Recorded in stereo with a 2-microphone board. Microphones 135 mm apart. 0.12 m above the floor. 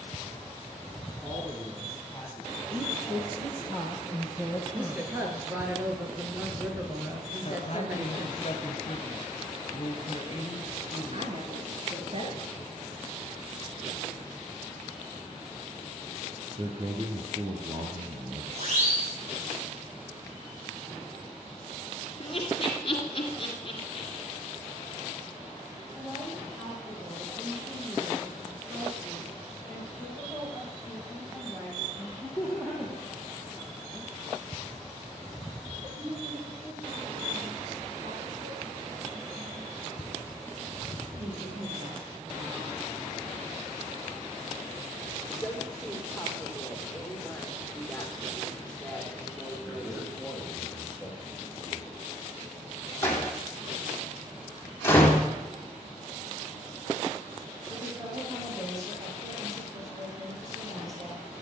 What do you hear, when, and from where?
1.2 s a man speaking: 20° left (ahead or behind), 3.5 m
2.7 s a woman speaking: 15° right (ahead or behind), 3 m
4.7 s a woman speaking: 15° right (ahead or behind), 2 m
7.4 s a woman speaking: 50° left (ahead or behind), 2.0 m
11.1 s a woman speaking: 45° right (ahead or behind), 2 m
16.6 s a man speaking: 50° right (ahead or behind), 1.7 m
18.6 s a siren: 55° right (ahead or behind), 5 m
22.2 s laughter: 40° left (ahead or behind), 1.9 m
25.9 s a woman speaking: 10° right (ahead or behind), 7.5 m
31.9 s laughter: 5° left (ahead or behind), 3 m
35.8 s a woman speaking: 60° right (ahead or behind), 7 m
41.2 s a woman speaking: 30° right (ahead or behind), 7.5 m
45.3 s a woman speaking: 5° left (ahead or behind), 4 m
49.6 s a man speaking: 5° left (ahead or behind), 4.5 m
53.0 s a door slam: 15° left (ahead or behind), 2.5 m
57.7 s a woman speaking: 25° right (ahead or behind), 5 m